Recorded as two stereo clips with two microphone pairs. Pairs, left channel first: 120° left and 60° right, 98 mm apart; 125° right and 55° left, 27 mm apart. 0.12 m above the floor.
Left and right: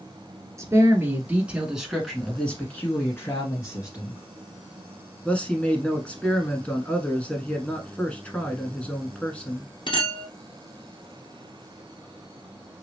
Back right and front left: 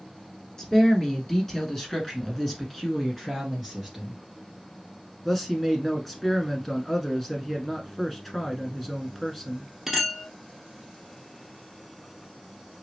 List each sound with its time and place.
0.6 s a woman speaking: 80° right, 1.5 m; by 4.2 s 145° left, 1.8 m
5.2 s a man speaking: 165° left, 1.1 m
9.9 s a clink: 130° left, 1.7 m